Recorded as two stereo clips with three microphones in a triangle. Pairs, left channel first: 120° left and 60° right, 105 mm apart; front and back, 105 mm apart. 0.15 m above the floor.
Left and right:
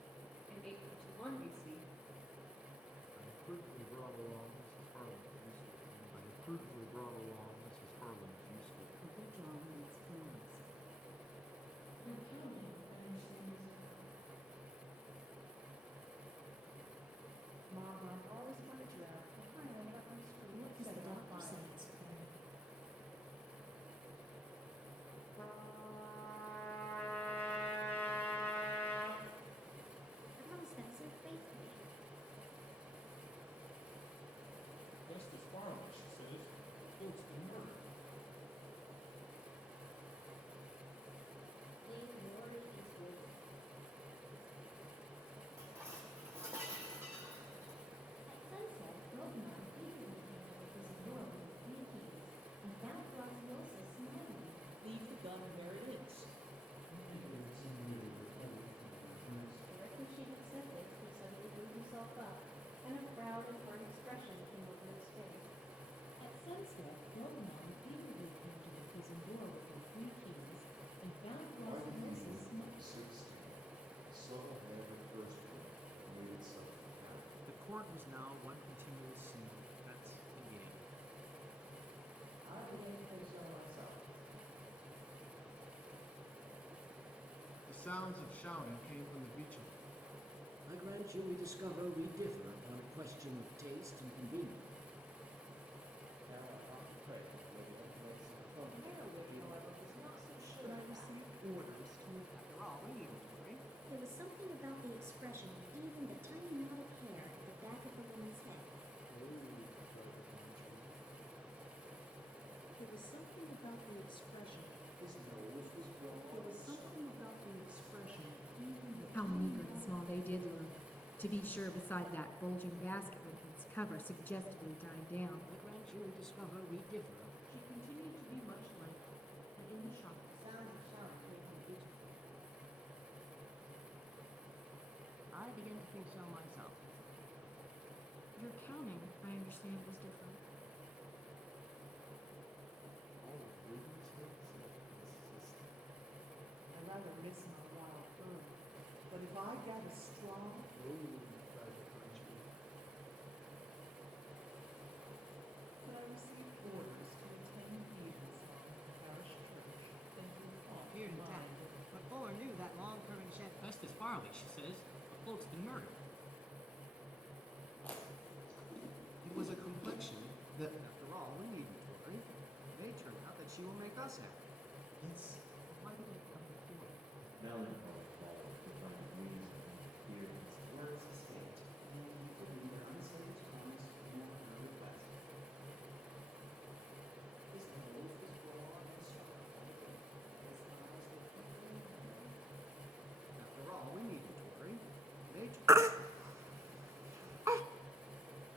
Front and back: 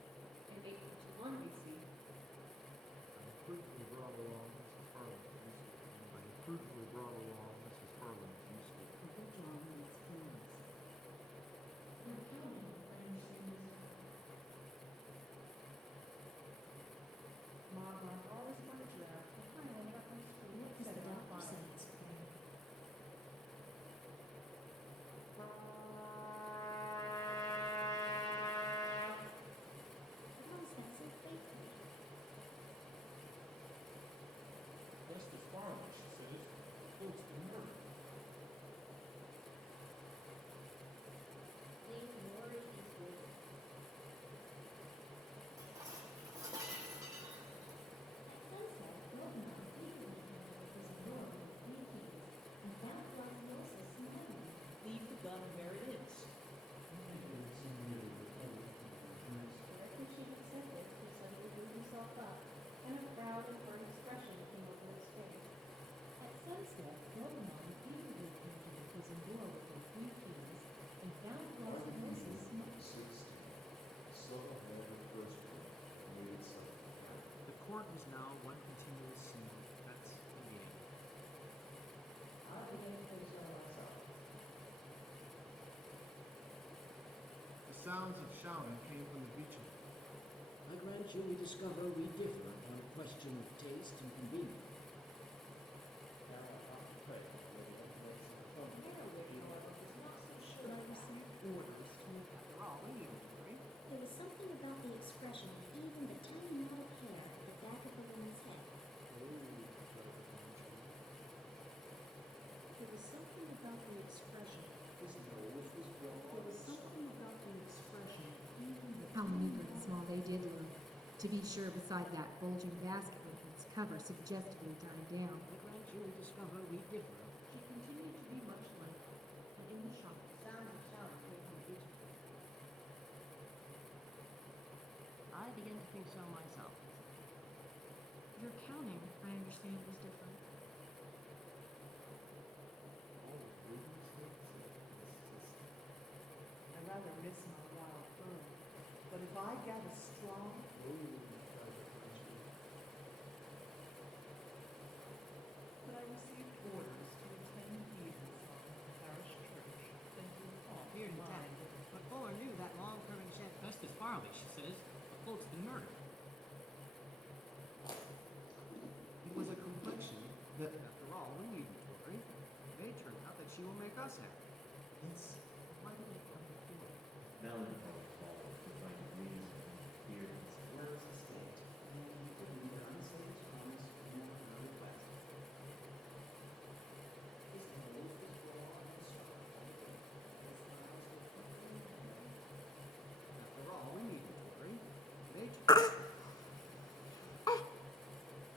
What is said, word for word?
in eight fifty-one B C. I prudently brought along Missus Harlan's useful. I prudently brought along Missus Harlan's useful. A good drawing needs stillness. The killing understands. Mom, I've always wanted to have a kind of reference to what the doctor says. Justice Farmer, she says, quotes the murder. Leave Lori Eastwood. At sunset, Gordon and Ethan was ignored with three keys and found Rosa smiling. Leave the gun where it is. Directly she accepted, he suddenly drew himself up, and a proud and firm expression came over his face. At sunset, Rosamond eagerly came to the prison door with her three keys and found Rosa smiling. So ahead of the first one, and waited something. The court was now one continuous scene. That's the game. I'll begin to show myself. The sounds of shouting came from the beach. I grant you we discover we differ on a question of taste and convenience. Now, I'll pray. Should I receive orders to move after all? Right? There was something about the expression, even the tiny knot of hair at the back of the woman's head. There was something about the expression. There was something about the expression, even the How meager and small they did look. To be sure, beside that bulging basket with its cover suggestively turned down. I grant you we discover we differ. She continued to be much like but in the shop. The sound of shouting came from the beach. I begin to think so myself. Your counting, I understand, was different. I rather miss my wild bird, but if I get a strong... But I received orders to attend evensong at the parish church. Thank you all. Here in town. But Fuller knew that long curving shed. Festus Farley, she says, upholds the murder. It was a complexion that, after all, we needn't worry. They turned out that she will make us happy. Yes. Why did they come before? Melancholy follows to find reason and fear his words estate, and to be the unsafe promise to do no request. His nose was broad and sharp, and his eyes were twinkling and after all, we needn't worry. They took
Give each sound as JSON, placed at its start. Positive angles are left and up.
{"t": 0.5, "sound": "a woman speaking", "azimuth_deg": -155, "distance_m": 3.5}
{"t": 3.2, "sound": "a man speaking", "azimuth_deg": 170, "distance_m": 1.6}
{"t": 6.1, "sound": "a man speaking", "azimuth_deg": 60, "distance_m": 1.0}
{"t": 9.0, "sound": "a woman speaking", "azimuth_deg": 0, "distance_m": 1.5}
{"t": 12.0, "sound": "a woman speaking", "azimuth_deg": 55, "distance_m": 8.5}
{"t": 17.7, "sound": "a woman speaking", "azimuth_deg": -115, "distance_m": 4.0}
{"t": 20.5, "sound": "a woman speaking", "azimuth_deg": -25, "distance_m": 4.0}
{"t": 25.4, "sound": "a trumpet", "azimuth_deg": 50, "distance_m": 6.0}
{"t": 30.4, "sound": "a woman speaking", "azimuth_deg": 20, "distance_m": 2.5}
{"t": 35.1, "sound": "a man speaking", "azimuth_deg": 130, "distance_m": 4.5}
{"t": 41.8, "sound": "a woman speaking", "azimuth_deg": 90, "distance_m": 5.0}
{"t": 45.6, "sound": "dishes clattering", "azimuth_deg": -125, "distance_m": 5.0}
{"t": 48.3, "sound": "a woman speaking", "azimuth_deg": 15, "distance_m": 6.5}
{"t": 54.8, "sound": "a woman speaking", "azimuth_deg": -80, "distance_m": 3.5}
{"t": 56.9, "sound": "a man speaking", "azimuth_deg": 85, "distance_m": 7.0}
{"t": 59.7, "sound": "a woman speaking", "azimuth_deg": -130, "distance_m": 3.5}
{"t": 66.2, "sound": "a woman speaking", "azimuth_deg": 120, "distance_m": 4.5}
{"t": 71.7, "sound": "a man speaking", "azimuth_deg": -20, "distance_m": 7.0}
{"t": 77.5, "sound": "a man speaking", "azimuth_deg": -25, "distance_m": 1.2}
{"t": 82.5, "sound": "a woman speaking", "azimuth_deg": -25, "distance_m": 8.0}
{"t": 87.7, "sound": "a man speaking", "azimuth_deg": 160, "distance_m": 1.6}
{"t": 90.7, "sound": "a man speaking", "azimuth_deg": -10, "distance_m": 1.9}
{"t": 96.3, "sound": "a man speaking", "azimuth_deg": -10, "distance_m": 3.0}
{"t": 98.7, "sound": "a woman speaking", "azimuth_deg": -5, "distance_m": 4.0}
{"t": 100.6, "sound": "a woman speaking", "azimuth_deg": -20, "distance_m": 1.9}
{"t": 102.3, "sound": "a man speaking", "azimuth_deg": -165, "distance_m": 1.5}
{"t": 103.9, "sound": "a woman speaking", "azimuth_deg": 0, "distance_m": 2.5}
{"t": 109.1, "sound": "a man speaking", "azimuth_deg": 120, "distance_m": 2.0}
{"t": 112.8, "sound": "a woman speaking", "azimuth_deg": 145, "distance_m": 2.5}
{"t": 115.0, "sound": "a man speaking", "azimuth_deg": -105, "distance_m": 5.5}
{"t": 116.3, "sound": "a woman speaking", "azimuth_deg": 5, "distance_m": 2.0}
{"t": 119.1, "sound": "a woman speaking", "azimuth_deg": 180, "distance_m": 1.4}
{"t": 125.5, "sound": "a man speaking", "azimuth_deg": 45, "distance_m": 1.0}
{"t": 127.5, "sound": "a woman speaking", "azimuth_deg": 170, "distance_m": 2.0}
{"t": 130.3, "sound": "a man speaking", "azimuth_deg": -80, "distance_m": 5.0}
{"t": 135.3, "sound": "a woman speaking", "azimuth_deg": -105, "distance_m": 1.1}
{"t": 138.4, "sound": "a woman speaking", "azimuth_deg": 65, "distance_m": 1.3}
{"t": 143.2, "sound": "a man speaking", "azimuth_deg": -155, "distance_m": 4.5}
{"t": 146.7, "sound": "a woman speaking", "azimuth_deg": -70, "distance_m": 3.0}
{"t": 150.7, "sound": "a man speaking", "azimuth_deg": 30, "distance_m": 3.0}
{"t": 155.9, "sound": "a woman speaking", "azimuth_deg": -75, "distance_m": 3.0}
{"t": 160.8, "sound": "a man speaking", "azimuth_deg": -20, "distance_m": 1.0}
{"t": 163.6, "sound": "a man speaking", "azimuth_deg": 55, "distance_m": 1.2}
{"t": 167.8, "sound": "chewing", "azimuth_deg": 45, "distance_m": 3.0}
{"t": 169.2, "sound": "a man speaking", "azimuth_deg": -150, "distance_m": 1.8}
{"t": 170.8, "sound": "a man speaking", "azimuth_deg": -40, "distance_m": 1.4}
{"t": 175.0, "sound": "a man speaking", "azimuth_deg": -10, "distance_m": 1.6}
{"t": 177.4, "sound": "a man speaking", "azimuth_deg": -85, "distance_m": 3.0}
{"t": 180.6, "sound": "a man speaking", "azimuth_deg": -40, "distance_m": 8.5}
{"t": 187.5, "sound": "a man speaking", "azimuth_deg": -20, "distance_m": 7.0}
{"t": 193.4, "sound": "a man speaking", "azimuth_deg": -10, "distance_m": 1.7}
{"t": 195.7, "sound": "a baby crying", "azimuth_deg": -15, "distance_m": 0.6}